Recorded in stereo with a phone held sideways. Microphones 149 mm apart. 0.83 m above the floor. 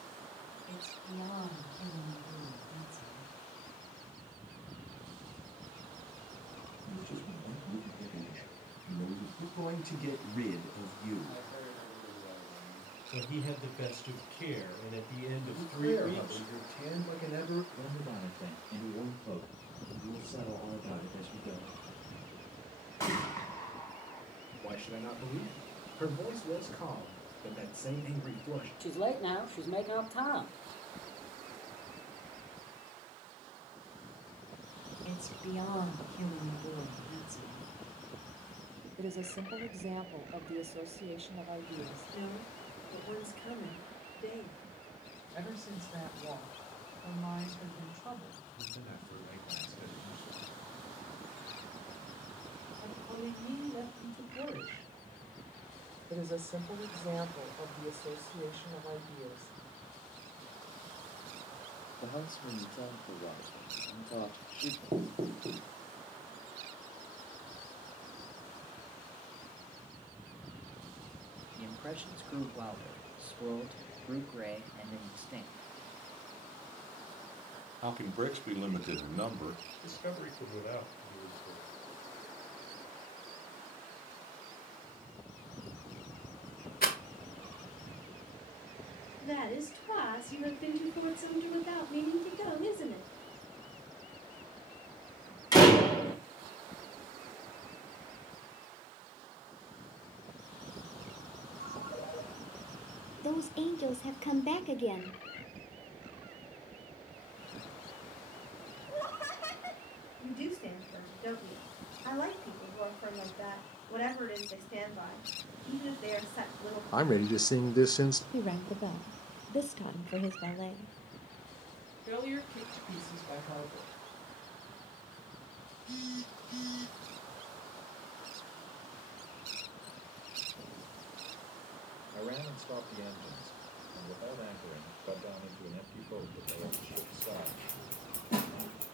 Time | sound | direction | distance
0.7 | a woman speaking | 45° left (ahead or behind) | 6.5 m
6.8 | a man speaking | 70° left (ahead or behind) | 4.5 m
9.4 | a man speaking | 80° left | 4.5 m
11.3 | a man speaking | 50° left (ahead or behind) | 5.5 m
13.1 | a man speaking | 80° left | 3 m
15.4 | a man speaking | 80° left | 4 m
17.7 | a man speaking | 30° left (ahead or behind) | 4 m
23.0 | a gunshot | 25° left (ahead or behind) | 4.5 m
24.6 | a man speaking | 10° left (ahead or behind) | 3 m
28.8 | a man speaking | 40° left (ahead or behind) | 1.9 m
35.0 | a woman speaking | 55° left (ahead or behind) | 2 m
39.0 | a woman speaking | 45° right (ahead or behind) | 0.9 m
42.1 | a woman speaking | 75° left (ahead or behind) | 2.5 m
45.3 | a woman speaking | centre (ahead or behind) | 3.5 m
48.6 | a man speaking | 75° left (ahead or behind) | 2.5 m
52.8 | a woman speaking | 20° right (ahead or behind) | 2.5 m
56.1 | a woman speaking | 15° right (ahead or behind) | 3.5 m
62.0 | a man speaking | 65° left (ahead or behind) | 1.3 m
64.9 | knocking | 45° right (ahead or behind) | 1.3 m
71.6 | a man speaking | 10° right (ahead or behind) | 1.6 m
77.8 | a man speaking | 50° right (ahead or behind) | 1.4 m
79.8 | a man speaking | 80° left | 2.5 m
86.8 | a rattle | 85° left | 1.9 m
89.2 | a woman speaking | 60° left (ahead or behind) | 3 m
95.5 | a door slam | 25° left (ahead or behind) | 2.5 m
101.6 | a ringtone | 85° left | 2.5 m
103.2 | a woman speaking | 45° left (ahead or behind) | 0.9 m
108.9 | laughter | 15° left (ahead or behind) | 0.8 m
110.2 | a woman speaking | 60° left (ahead or behind) | 4 m
116.9 | a man speaking | 25° left (ahead or behind) | 0.6 m
118.3 | a woman speaking | 50° left (ahead or behind) | 0.6 m
122.1 | a woman speaking | 80° left | 5 m
125.8 | a phone buzzing | 70° left (ahead or behind) | 4.5 m
132.1 | a man speaking | 65° right (ahead or behind) | 0.9 m
136.5 | scissors | 70° left (ahead or behind) | 4.5 m